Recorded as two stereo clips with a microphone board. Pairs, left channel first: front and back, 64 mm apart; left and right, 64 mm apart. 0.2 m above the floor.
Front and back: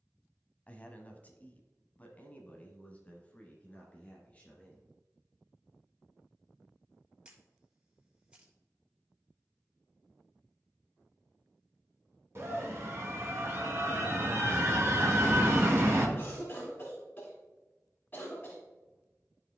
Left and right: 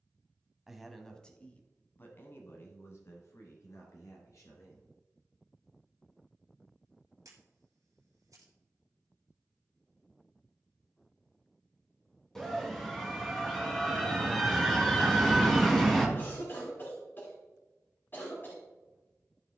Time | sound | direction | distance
0.7 | a man speaking | 15° right | 1.0 m
7.2 | a camera shutter | 110° right | 1.6 m
12.3 | a scream | 170° left | 2 m
16.2 | a cough | 55° left | 2.5 m